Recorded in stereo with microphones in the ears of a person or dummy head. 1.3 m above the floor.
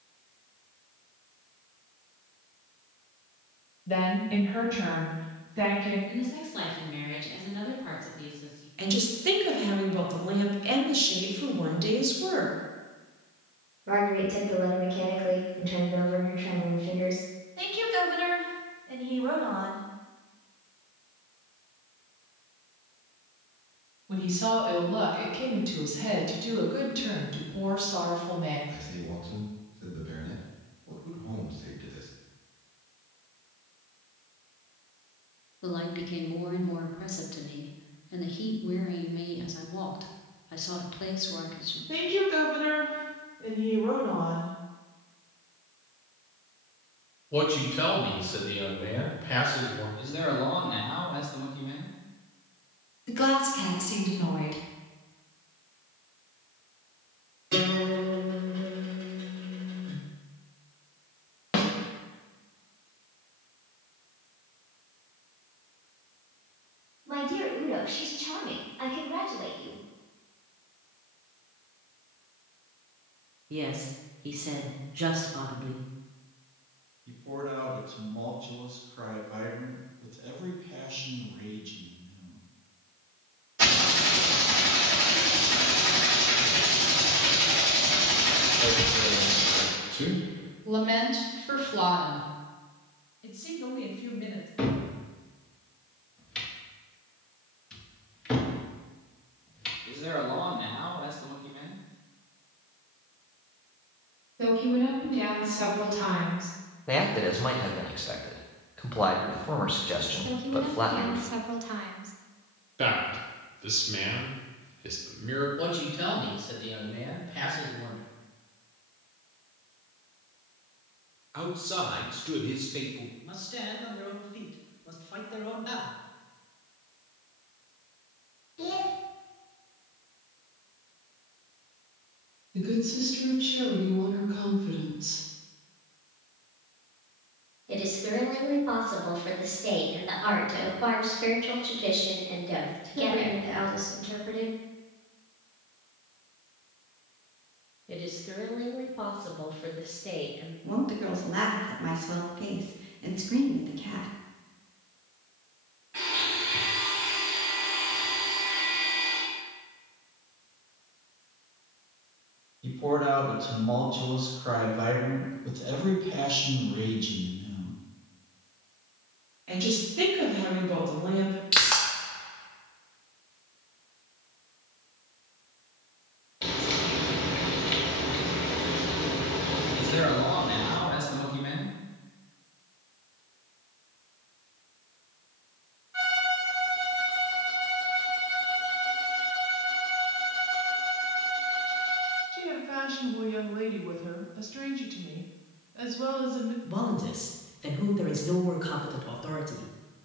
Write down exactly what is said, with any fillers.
then, in her turn, thank it. In the sex life in marriage, as in other parts of the association. And just think of having both the lamp and the shade for one day's work. Marguerite took the letter mechanically and turned it over in her trembling fingers. Thank you, Governor. And he wrote on. When he saw ill luck, it came into his head to do a good turn to poor sorrowful man. "I say, Watson," said the baronet, "what would Holmes say to this?" The light became more and more oppressive to me, and the heat wearying me as I walked, I sought a place where I could... Thank you, Governor. And he wrote on. "What you tell me," said the young man, "passes one—" "Is there a law now?" asked the Monkey Man. The Glass Cat seemed annoyed. My dear Udo, she's charming. I congratulate you. Yes, he said, just audibly. He poured out a tumultuous cry vibrant with every passion raging in him. Two. Lament for Flana. It seemed only a few minutes. "Is there a law now?" asked the Monkey Man. Though he went up and down several times. They acted as might have been expected, complied with a former suggestion, so he went but up flatly and down several times. "Bad. This man is the miracle—" "What you tell me," said the young man, "passes wonder." Outside stood his faithful... "Must stand on their own feet, must fight their own battle." The good Sister of Charity won her confidence. It is thrillingly possible for the state and the art to acquire spiritual tradition and depth together. Cyprian and Aldous interpreted. It is thrillingly possible for the state and... Won't the girls laugh at my svelte face and scream at the cat? He poured out a tumultuous cry vibrant with every passion raging in him. And just think of having both the lamp... "Is there a law now?" asked the Monkey Man. She had a fashionable young lady with her, a stranger to me, as well as a... Voluntas, than whom there is no more competent authority.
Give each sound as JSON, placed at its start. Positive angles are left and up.
{"t": 3.9, "sound": "a woman speaking", "side_deg": 40, "distance_m": 0.6}
{"t": 6.1, "sound": "a woman speaking", "side_deg": 20, "distance_m": 1.0}
{"t": 8.8, "sound": "a woman speaking", "side_deg": -50, "distance_m": 0.9}
{"t": 13.9, "sound": "a woman speaking", "side_deg": -50, "distance_m": 1.2}
{"t": 17.6, "sound": "a woman speaking", "side_deg": -80, "distance_m": 1.9}
{"t": 24.1, "sound": "a woman speaking", "side_deg": -70, "distance_m": 1.4}
{"t": 28.7, "sound": "a man speaking", "side_deg": -80, "distance_m": 1.8}
{"t": 35.6, "sound": "a woman speaking", "side_deg": 70, "distance_m": 0.6}
{"t": 41.9, "sound": "a woman speaking", "side_deg": -10, "distance_m": 0.6}
{"t": 47.3, "sound": "a man speaking", "side_deg": 10, "distance_m": 1.1}
{"t": 50.0, "sound": "a man speaking", "side_deg": 25, "distance_m": 1.0}
{"t": 53.1, "sound": "a woman speaking", "side_deg": 65, "distance_m": 1.0}
{"t": 57.5, "sound": "a guitar", "side_deg": -45, "distance_m": 1.5}
{"t": 61.5, "sound": "a snare drum", "side_deg": 35, "distance_m": 0.6}
{"t": 67.0, "sound": "a woman speaking", "side_deg": -60, "distance_m": 1.9}
{"t": 73.5, "sound": "a woman speaking", "side_deg": -40, "distance_m": 0.6}
{"t": 77.1, "sound": "a man speaking", "side_deg": -55, "distance_m": 0.8}
{"t": 83.6, "sound": "typing on a keyboard", "side_deg": -60, "distance_m": 1.8}
{"t": 88.6, "sound": "tearing paper", "side_deg": -65, "distance_m": 0.8}
{"t": 90.7, "sound": "a woman speaking", "side_deg": -45, "distance_m": 0.9}
{"t": 93.2, "sound": "a woman speaking", "side_deg": 60, "distance_m": 0.6}
{"t": 94.6, "sound": "a cupboard door", "side_deg": 5, "distance_m": 0.6}
{"t": 99.8, "sound": "a man speaking", "side_deg": -35, "distance_m": 1.6}
{"t": 104.4, "sound": "a woman speaking", "side_deg": -55, "distance_m": 1.8}
{"t": 106.9, "sound": "a man speaking", "side_deg": 5, "distance_m": 0.5}
{"t": 110.2, "sound": "a woman speaking", "side_deg": -80, "distance_m": 0.6}
{"t": 112.8, "sound": "a man speaking", "side_deg": -30, "distance_m": 0.5}
{"t": 115.6, "sound": "a man speaking", "side_deg": -5, "distance_m": 0.8}
{"t": 121.3, "sound": "a man speaking", "side_deg": -20, "distance_m": 0.6}
{"t": 123.2, "sound": "a man speaking", "side_deg": 40, "distance_m": 0.8}
{"t": 128.6, "sound": "a child speaking", "side_deg": 70, "distance_m": 0.9}
{"t": 132.5, "sound": "a woman speaking", "side_deg": -75, "distance_m": 1.8}
{"t": 137.7, "sound": "a woman speaking", "side_deg": -70, "distance_m": 1.6}
{"t": 142.9, "sound": "a woman speaking", "side_deg": -75, "distance_m": 1.5}
{"t": 147.9, "sound": "a woman speaking", "side_deg": 5, "distance_m": 0.6}
{"t": 150.6, "sound": "a woman speaking", "side_deg": -60, "distance_m": 0.7}
{"t": 155.9, "sound": "a blender", "side_deg": -30, "distance_m": 1.6}
{"t": 162.6, "sound": "a man speaking", "side_deg": -25, "distance_m": 1.0}
{"t": 169.5, "sound": "a woman speaking", "side_deg": -65, "distance_m": 1.4}
{"t": 171.5, "sound": "a pop", "side_deg": 5, "distance_m": 0.6}
{"t": 176.4, "sound": "frying", "side_deg": 15, "distance_m": 1.2}
{"t": 179.8, "sound": "a man speaking", "side_deg": 50, "distance_m": 0.8}
{"t": 185.9, "sound": "a violin", "side_deg": -15, "distance_m": 0.8}
{"t": 192.3, "sound": "a woman speaking", "side_deg": -75, "distance_m": 0.7}
{"t": 196.6, "sound": "a woman speaking", "side_deg": 5, "distance_m": 0.9}